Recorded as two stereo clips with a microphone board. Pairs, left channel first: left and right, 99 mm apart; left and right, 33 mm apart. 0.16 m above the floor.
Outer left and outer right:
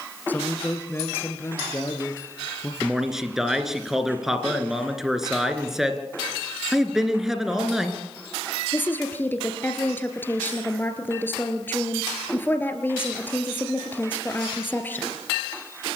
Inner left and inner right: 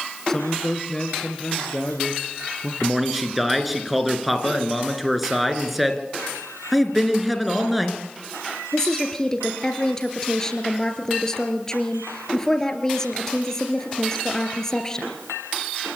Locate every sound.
0.3 s a man speaking: 15° left (ahead or behind), 1.5 m; by 2.7 s 25° left (ahead or behind), 3 m
2.8 s a man speaking: 5° right (ahead or behind), 2 m
8.7 s a woman speaking: 20° left (ahead or behind), 2.5 m